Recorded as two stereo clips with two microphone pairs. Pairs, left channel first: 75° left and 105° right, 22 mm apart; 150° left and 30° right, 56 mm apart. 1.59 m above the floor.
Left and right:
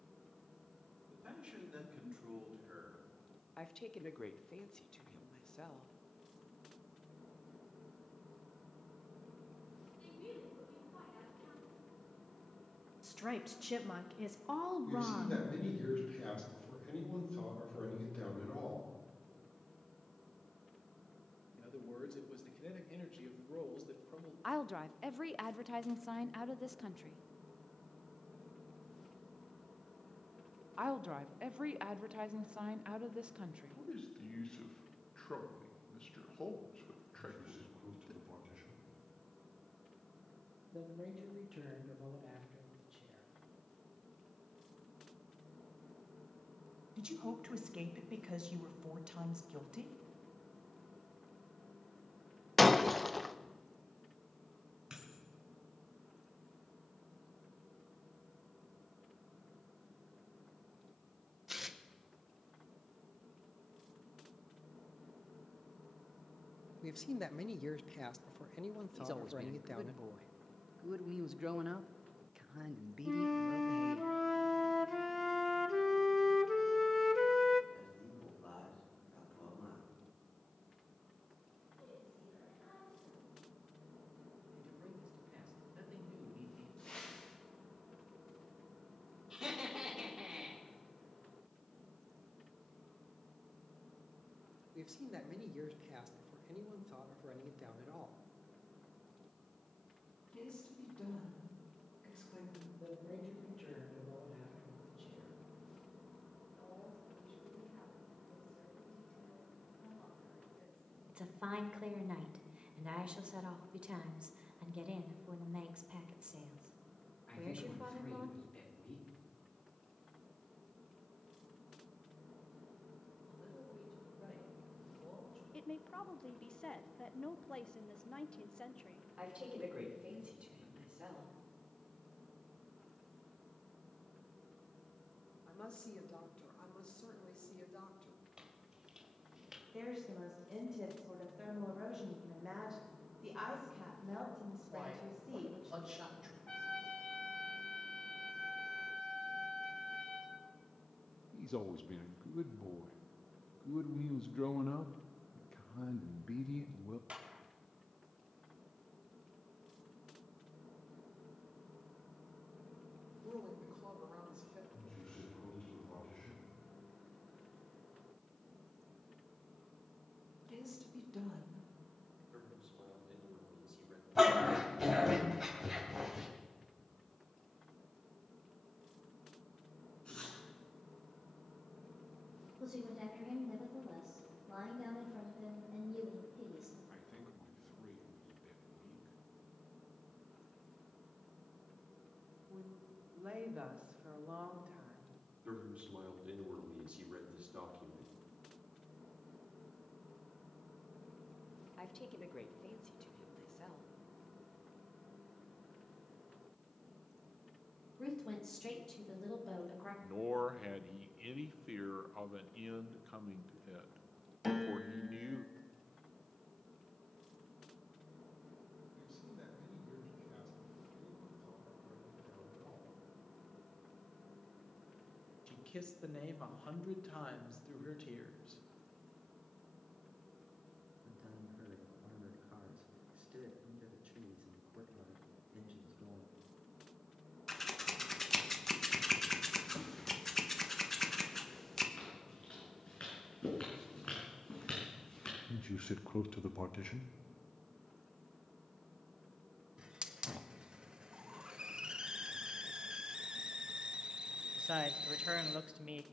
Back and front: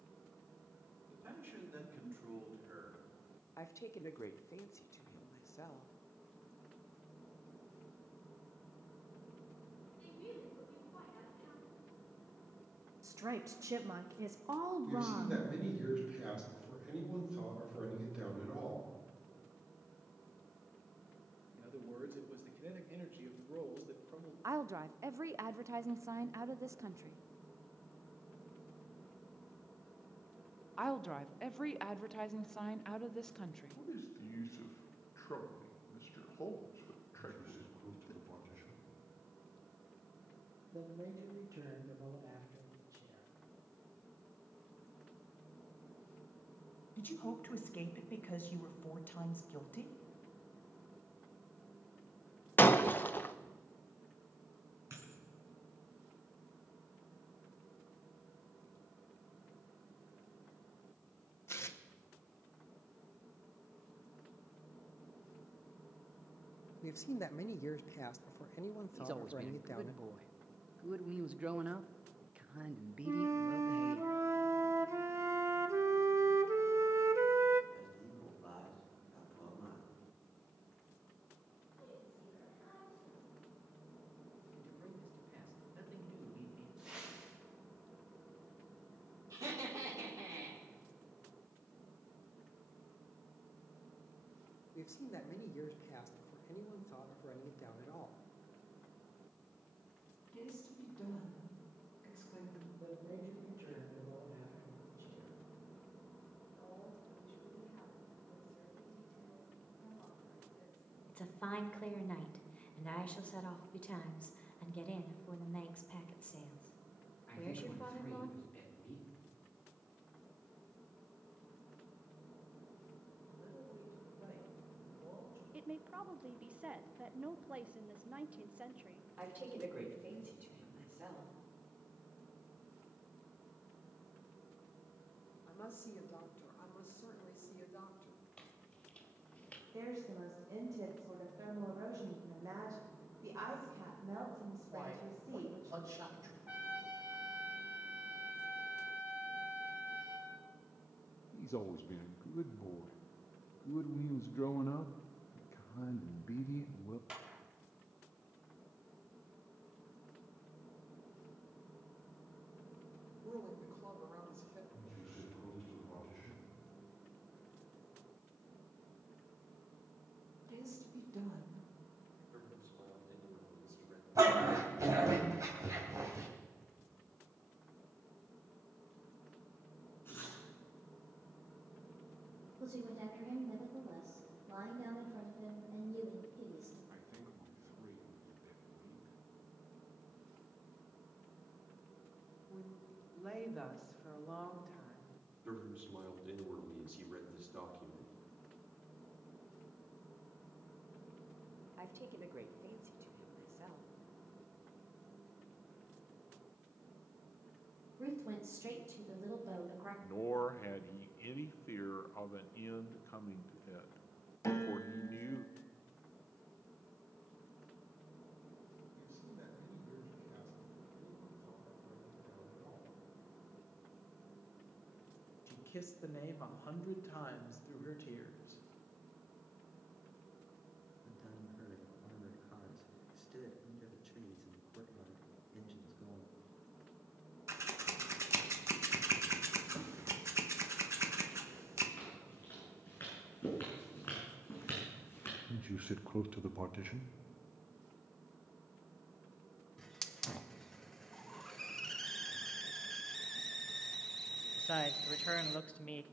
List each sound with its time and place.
1.1 s a man speaking: 80° right, 4 m; by 3.1 s 75° right, 3 m
3.6 s a woman speaking: 125° left, 0.8 m
10.0 s a woman speaking: 85° left, 4.5 m
13.0 s a woman speaking: 25° right, 0.7 m
14.8 s a man speaking: 45° left, 8 m
21.6 s a man speaking: 20° left, 1.9 m
24.4 s a woman speaking: 25° right, 0.6 m
30.8 s a woman speaking: 130° right, 0.7 m
33.8 s a man speaking: 120° left, 1.3 m
37.1 s a man speaking: 65° right, 5 m
40.7 s a man speaking: 45° right, 1.5 m
47.0 s a woman speaking: 155° right, 1.6 m
52.6 s breaking glass: 145° left, 0.8 m
54.9 s a dropped coin: 55° right, 4.5 m
61.5 s tearing paper: 170° left, 0.9 m
66.8 s a man speaking: 135° left, 0.5 m
68.9 s a man speaking: 75° right, 0.6 m
73.0 s a flute: 25° right, 0.8 m
77.7 s a man speaking: 70° left, 4 m
81.8 s a woman speaking: 90° left, 9 m
84.5 s a man speaking: 85° right, 3.5 m
86.8 s a whoosh: 45° left, 4 m
89.3 s laughter: 45° right, 4.5 m
94.7 s a man speaking: 175° right, 1.3 m
100.3 s a woman speaking: 80° left, 4.5 m
102.8 s a man speaking: straight ahead, 5 m
106.5 s a woman speaking: 80° left, 7.5 m
111.1 s a woman speaking: 145° right, 1.7 m
117.3 s a man speaking: 85° left, 5 m
123.3 s a woman speaking: 10° left, 6.5 m
125.5 s a woman speaking: 30° left, 0.7 m
129.2 s a woman speaking: 85° right, 4.5 m
135.5 s a woman speaking: 100° left, 2.5 m
138.4 s footsteps: 140° right, 2.5 m; by 139.6 s 175° right, 1.7 m
139.7 s a woman speaking: 45° right, 2.0 m
144.7 s a man speaking: 40° right, 7.5 m
146.5 s a trumpet: 30° left, 4 m
151.3 s a man speaking: 125° left, 0.6 m
157.1 s a clap: 100° right, 3.5 m
163.2 s a woman speaking: 75° right, 5.5 m
164.7 s a man speaking: 70° left, 7 m
170.4 s a woman speaking: 20° right, 2.5 m
172.3 s a man speaking: 50° right, 6.5 m
174.2 s a dog barking: 35° right, 3.5 m
180.1 s writing: 100° left, 7.5 m
182.6 s a woman speaking: 30° right, 3 m
186.9 s a man speaking: 5° right, 2.5 m
192.5 s a woman speaking: 120° right, 2 m
195.4 s a man speaking: 95° right, 4 m
201.8 s a woman speaking: 10° left, 1.2 m
208.0 s a woman speaking: 5° left, 3 m
210.0 s a man speaking: straight behind, 0.8 m
214.4 s a piano: 170° left, 1.7 m
218.9 s a man speaking: 5° left, 4.5 m
225.5 s a man speaking: 110° left, 1.6 m
231.0 s a man speaking: 110° right, 4 m
237.5 s scissors: 5° right, 1.3 m
242.0 s footsteps: 100° left, 8.5 m; by 245.4 s 105° left, 5 m
245.5 s a man speaking: 35° left, 0.6 m
249.8 s a hiss: 130° right, 0.9 m
254.6 s a man speaking: 145° right, 0.8 m